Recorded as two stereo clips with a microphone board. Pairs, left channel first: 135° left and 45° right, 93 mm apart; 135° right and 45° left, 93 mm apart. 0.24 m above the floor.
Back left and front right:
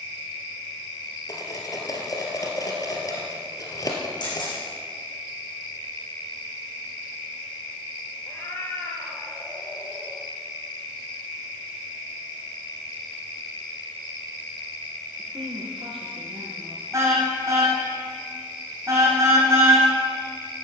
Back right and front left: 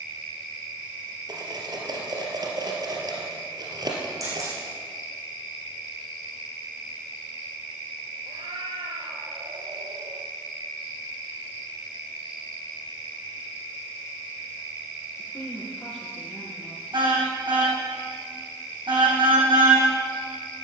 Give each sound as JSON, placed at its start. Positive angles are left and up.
{"t": 1.3, "sound": "cutlery clinking", "azimuth_deg": 85, "distance_m": 2.5}
{"t": 4.2, "sound": "a camera shutter", "azimuth_deg": 95, "distance_m": 8.5}
{"t": 8.3, "sound": "a cat meowing", "azimuth_deg": 70, "distance_m": 1.6}
{"t": 15.2, "sound": "a woman speaking", "azimuth_deg": -60, "distance_m": 4.5}
{"t": 16.9, "sound": "a car horn", "azimuth_deg": 15, "distance_m": 5.0}